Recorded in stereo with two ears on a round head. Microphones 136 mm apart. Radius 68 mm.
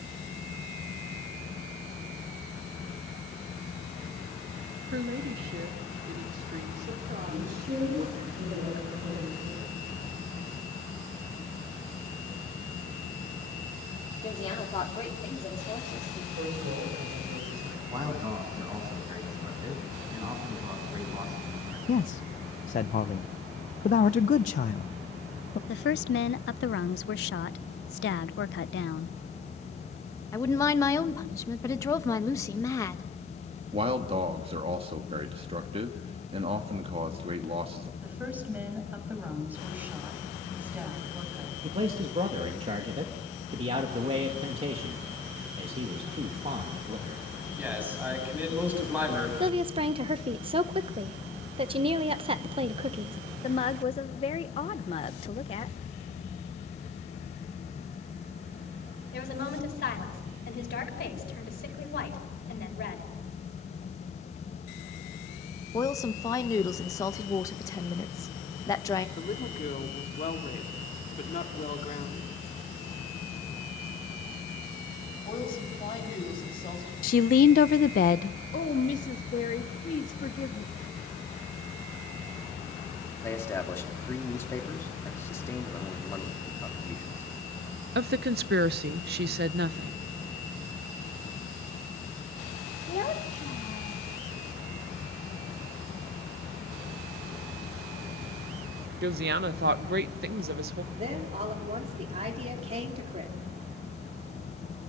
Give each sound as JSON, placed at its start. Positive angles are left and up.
{"t": 4.9, "sound": "a woman speaking", "side_deg": -80, "distance_m": 2.5}
{"t": 7.3, "sound": "a woman speaking", "side_deg": -55, "distance_m": 7.5}
{"t": 14.2, "sound": "a woman speaking", "side_deg": 30, "distance_m": 3.0}
{"t": 16.4, "sound": "a man speaking", "side_deg": -80, "distance_m": 7.0}
{"t": 17.9, "sound": "a man speaking", "side_deg": -25, "distance_m": 9.5}
{"t": 21.9, "sound": "a man speaking", "side_deg": 50, "distance_m": 0.5}
{"t": 25.7, "sound": "a woman speaking", "side_deg": 80, "distance_m": 0.5}
{"t": 30.3, "sound": "a woman speaking", "side_deg": 20, "distance_m": 1.2}
{"t": 33.7, "sound": "a man speaking", "side_deg": -35, "distance_m": 1.9}
{"t": 38.0, "sound": "a woman speaking", "side_deg": -10, "distance_m": 6.0}
{"t": 41.6, "sound": "a man speaking", "side_deg": -40, "distance_m": 1.9}
{"t": 47.6, "sound": "a man speaking", "side_deg": -10, "distance_m": 8.0}
{"t": 49.4, "sound": "a woman speaking", "side_deg": -35, "distance_m": 1.0}
{"t": 53.4, "sound": "a woman speaking", "side_deg": 35, "distance_m": 0.9}
{"t": 59.1, "sound": "a woman speaking", "side_deg": 65, "distance_m": 6.5}
{"t": 65.7, "sound": "a woman speaking", "side_deg": 20, "distance_m": 1.0}
{"t": 69.2, "sound": "a woman speaking", "side_deg": 50, "distance_m": 2.5}
{"t": 75.2, "sound": "a woman speaking", "side_deg": 35, "distance_m": 7.0}
{"t": 77.0, "sound": "a woman speaking", "side_deg": 55, "distance_m": 0.5}
{"t": 78.5, "sound": "a woman speaking", "side_deg": 55, "distance_m": 1.8}
{"t": 83.2, "sound": "a man speaking", "side_deg": 15, "distance_m": 2.5}
{"t": 88.0, "sound": "a woman speaking", "side_deg": -70, "distance_m": 0.6}
{"t": 92.9, "sound": "a child speaking", "side_deg": 55, "distance_m": 1.2}
{"t": 99.0, "sound": "a woman speaking", "side_deg": -70, "distance_m": 0.6}
{"t": 100.9, "sound": "a woman speaking", "side_deg": -45, "distance_m": 3.5}